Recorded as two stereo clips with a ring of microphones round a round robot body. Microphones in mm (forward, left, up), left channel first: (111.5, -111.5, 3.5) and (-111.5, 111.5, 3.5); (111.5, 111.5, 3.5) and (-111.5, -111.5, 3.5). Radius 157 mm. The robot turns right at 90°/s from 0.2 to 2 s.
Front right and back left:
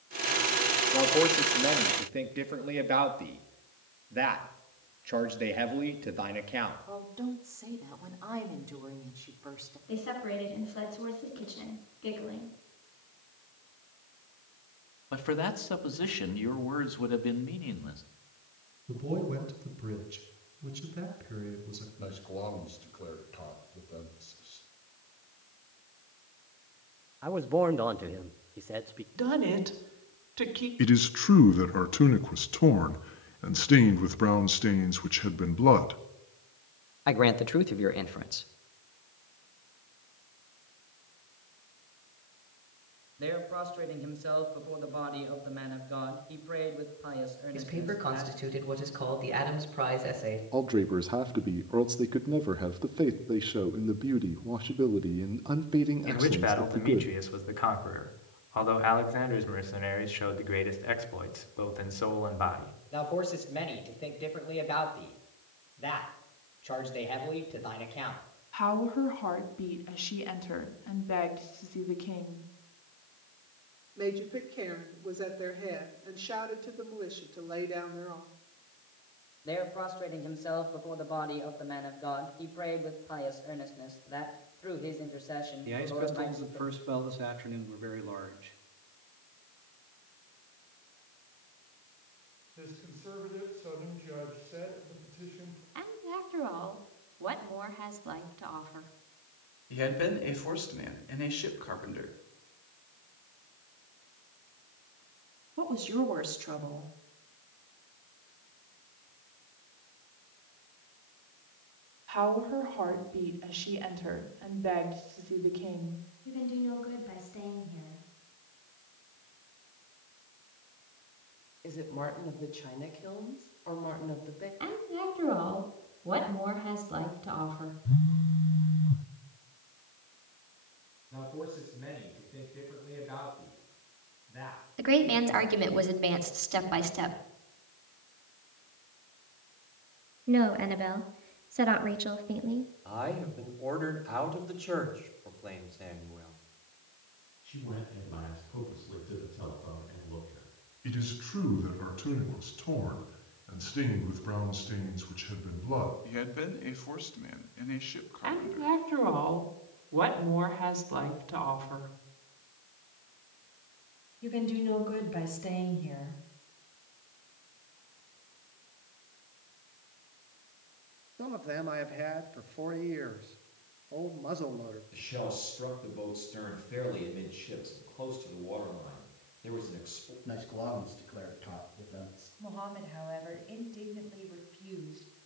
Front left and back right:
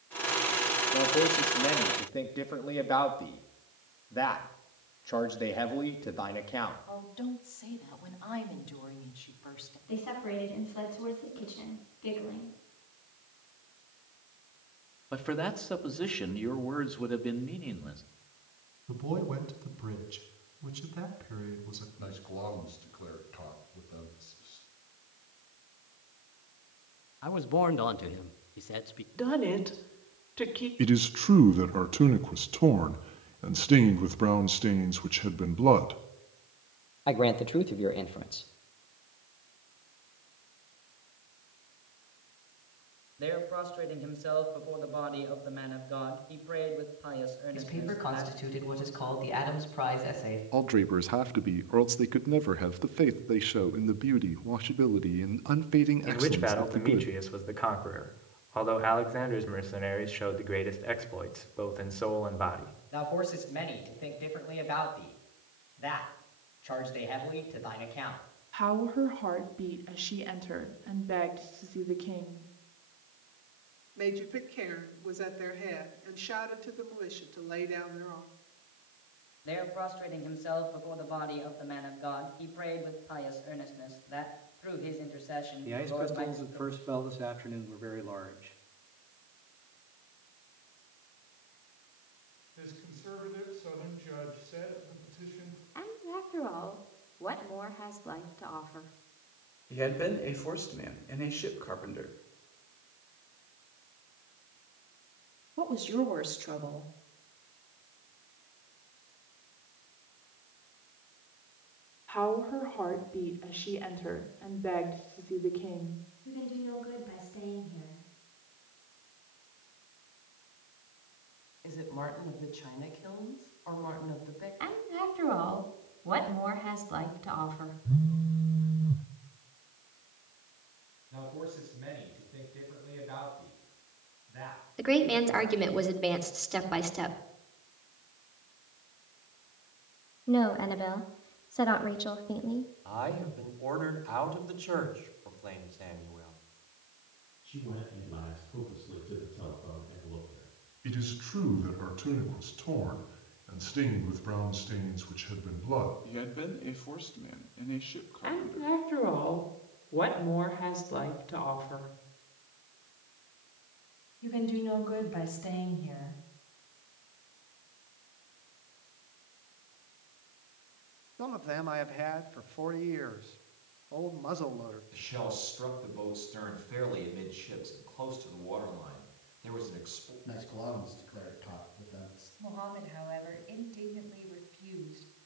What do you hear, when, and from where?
0.9 s a man speaking: 15° left, 1.0 m; by 6.8 s 110° left, 1.0 m
6.9 s a woman speaking: 55° left, 1.9 m
9.9 s a woman speaking: 10° left, 8.5 m
15.1 s a man speaking: 45° right, 1.3 m
18.9 s a man speaking: 160° right, 3.5 m
22.0 s a man speaking: 25° left, 3.5 m
27.2 s a man speaking: 55° left, 0.6 m
29.1 s a woman speaking: 130° left, 2.5 m
30.8 s a man speaking: 70° right, 0.6 m
37.1 s a man speaking: 25° right, 0.7 m
43.2 s a man speaking: 175° right, 3 m
47.5 s a man speaking: 70° left, 4 m
50.5 s a man speaking: 150° right, 0.8 m
56.0 s a man speaking: 40° right, 1.7 m
62.9 s a man speaking: 30° left, 3.5 m
68.5 s a woman speaking: 80° right, 1.5 m
74.0 s a woman speaking: 150° right, 2.5 m
79.5 s a man speaking: 35° left, 2.5 m
85.7 s a man speaking: 145° left, 1.6 m
92.6 s a woman speaking: 140° right, 4.5 m
95.8 s a woman speaking: 125° left, 1.7 m
99.7 s a man speaking: 35° right, 3 m
105.6 s a woman speaking: 170° left, 1.6 m
112.1 s a woman speaking: 130° left, 2.5 m
116.2 s a woman speaking: straight ahead, 3.5 m
121.6 s a woman speaking: 20° left, 2.5 m
124.6 s a woman speaking: 150° right, 4.5 m
127.8 s a phone buzzing: 50° right, 0.5 m
131.1 s a man speaking: 130° right, 8.5 m
134.8 s a woman speaking: 135° left, 1.9 m
140.3 s a woman speaking: 110° left, 1.1 m
142.8 s a man speaking: 135° right, 4.5 m
147.4 s a man speaking: 30° right, 8 m
150.8 s a man speaking: 90° right, 4.5 m
156.0 s a man speaking: 30° right, 1.4 m
158.2 s a woman speaking: 105° left, 2.5 m
164.2 s a woman speaking: 20° left, 4.5 m
171.2 s a man speaking: 165° right, 1.1 m
174.9 s a man speaking: 110° right, 7 m
180.2 s a man speaking: 25° left, 7 m
182.4 s a woman speaking: 135° right, 6 m